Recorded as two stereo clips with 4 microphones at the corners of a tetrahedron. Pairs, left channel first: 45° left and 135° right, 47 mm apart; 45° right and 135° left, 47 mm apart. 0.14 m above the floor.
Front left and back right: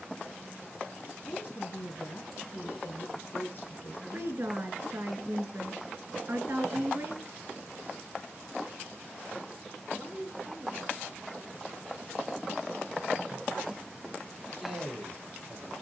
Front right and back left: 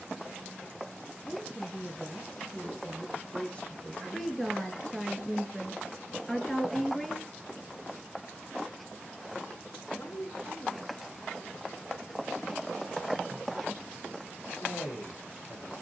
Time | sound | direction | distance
1.2 | a woman speaking | 15° left | 2 m
4.1 | a woman speaking | 135° right | 2.5 m
9.9 | a woman speaking | 90° right | 6.5 m
14.6 | a man speaking | 55° right | 6 m